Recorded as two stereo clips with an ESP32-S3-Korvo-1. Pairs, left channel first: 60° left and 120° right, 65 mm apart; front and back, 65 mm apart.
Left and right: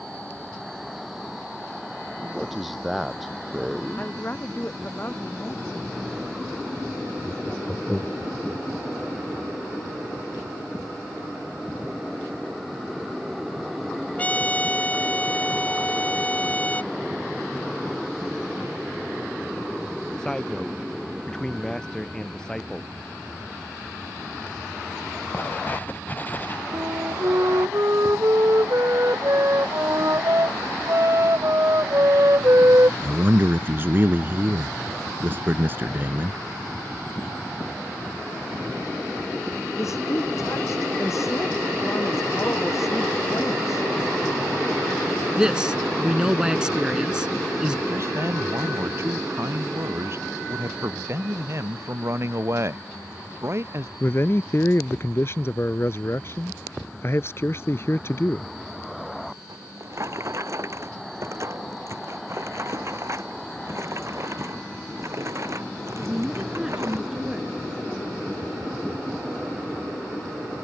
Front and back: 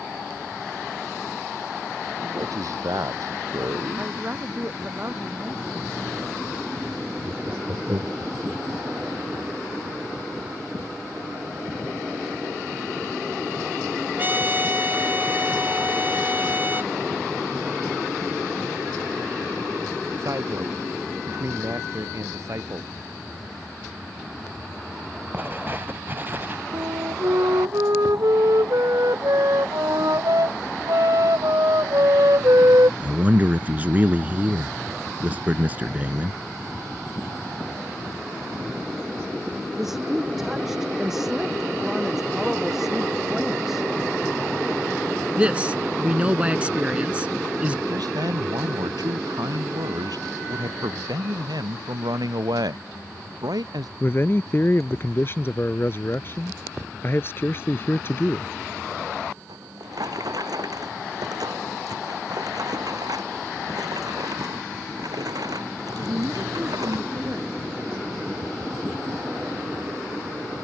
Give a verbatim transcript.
What is that, Gary? I'd rather do it without her noticing. Sideways, between master and disciple. I wonder if he's really here, whispered Mister Damon. His feet touched and slipped upon its horrible sleek planks. This, we know by experience, is... Just had one or two kind words would have prevented him from running away. Bright as... With any theory of the conditions of our resurrection, I have scarcely here to do. Did he never catch Mister Webb?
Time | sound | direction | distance
2.2 | a man speaking | 150° left | ?
4.0 | a woman speaking | 120° left | ?
7.2 | laughter | 130° left | ?
14.2 | a trumpet | 125° left | ?
20.2 | a man speaking | 140° left | ?
25.3 | writing | 120° left | ?
26.7 | a flute | 155° right | ?
33.0 | a man speaking | 140° right | ?
39.8 | a woman speaking | 95° left | ?
45.4 | a man speaking | 170° right | ?
47.9 | a man speaking | 165° right | ?
54.0 | a man speaking | 35° left | ?
59.5 | a drawer | 165° right | ?
66.0 | a woman speaking | 170° left | ?